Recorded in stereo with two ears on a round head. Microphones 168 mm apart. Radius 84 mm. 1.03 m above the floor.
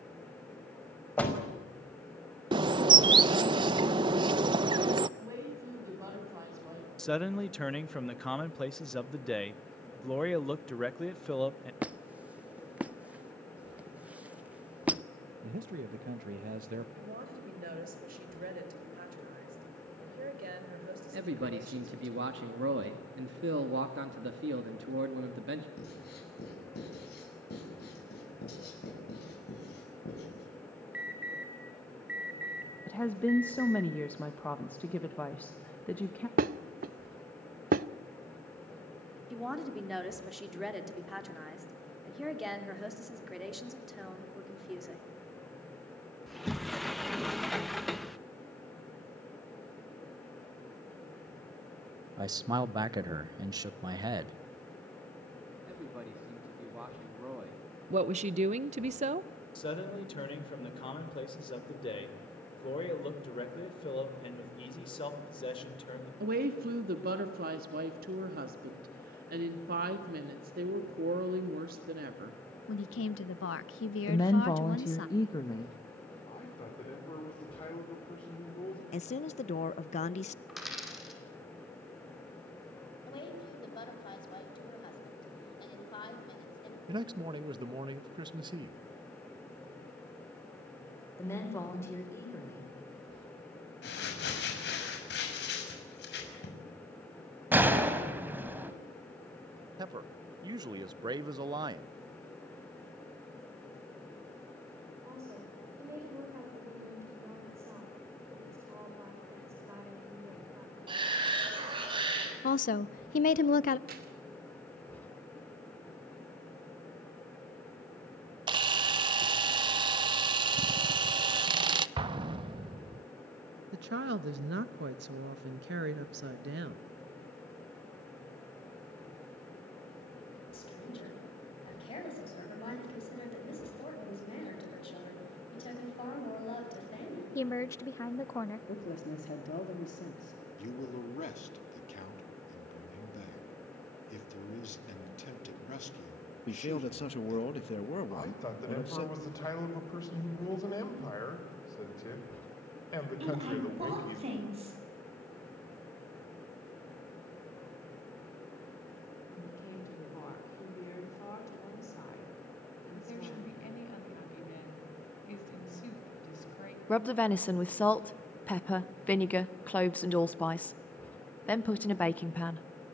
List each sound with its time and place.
1.2 s a door slam: 5° left (ahead or behind), 5 m
2.5 s a bird: 25° right (ahead or behind), 0.7 m
5.2 s a woman speaking: 20° right (ahead or behind), 8.5 m
7.0 s a man speaking: centre (ahead or behind), 0.5 m
11.8 s a squeak: 5° right (ahead or behind), 0.5 m
15.4 s a man speaking: 50° right (ahead or behind), 0.7 m
17.0 s a woman speaking: 55° right (ahead or behind), 4 m
21.1 s a man speaking: 70° right (ahead or behind), 1.7 m
25.8 s writing: 60° left (ahead or behind), 9 m
30.9 s an alarm: 10° right (ahead or behind), 6 m
32.9 s a woman speaking: 10° left (ahead or behind), 1.2 m
36.4 s dishes clattering: 50° right (ahead or behind), 0.6 m
39.3 s a woman speaking: centre (ahead or behind), 2.5 m
46.3 s a sliding door: centre (ahead or behind), 0.6 m
52.2 s a man speaking: 25° right (ahead or behind), 0.8 m
55.6 s a man speaking: 10° right (ahead or behind), 1.6 m
57.9 s a woman speaking: 40° right (ahead or behind), 0.6 m
59.5 s a man speaking: 30° left (ahead or behind), 3.5 m
66.2 s a woman speaking: 55° right (ahead or behind), 1.7 m
72.7 s a woman speaking: 80° left, 0.8 m
74.1 s a woman speaking: 20° left (ahead or behind), 1.0 m
76.3 s a man speaking: 30° left (ahead or behind), 4 m
78.9 s a woman speaking: 40° left (ahead or behind), 0.6 m
80.5 s a dropped coin: centre (ahead or behind), 4.5 m
83.1 s a woman speaking: 25° left (ahead or behind), 5.5 m
86.9 s a man speaking: 25° right (ahead or behind), 1.0 m
91.2 s a woman speaking: 15° left (ahead or behind), 4.5 m
93.8 s crumpling: 65° left (ahead or behind), 6.5 m
97.5 s a gunshot: 10° right (ahead or behind), 2.5 m
99.8 s a man speaking: 25° right (ahead or behind), 0.6 m
105.0 s a woman speaking: 15° right (ahead or behind), 4.5 m
110.9 s a shout: 30° right (ahead or behind), 8 m
112.4 s a woman speaking: 45° left (ahead or behind), 0.7 m
113.9 s keys jangling: 60° right (ahead or behind), 2.5 m
118.5 s a camera shutter: 25° right (ahead or behind), 0.7 m
122.0 s an explosion: 30° right (ahead or behind), 0.5 m
123.7 s a woman speaking: 65° right (ahead or behind), 0.9 m
130.5 s a woman speaking: 30° left (ahead or behind), 9 m
137.3 s a woman speaking: 15° left (ahead or behind), 0.6 m
138.7 s a man speaking: 45° left (ahead or behind), 2.5 m
140.6 s a man speaking: 45° left (ahead or behind), 2.5 m
146.5 s a man speaking: 35° left (ahead or behind), 1.0 m
148.1 s a man speaking: 20° left (ahead or behind), 5 m
153.2 s a woman speaking: 35° right (ahead or behind), 8 m
159.3 s a woman speaking: 15° left (ahead or behind), 3.5 m
162.9 s a woman speaking: 45° left (ahead or behind), 5.5 m
166.9 s a woman speaking: 10° left (ahead or behind), 0.7 m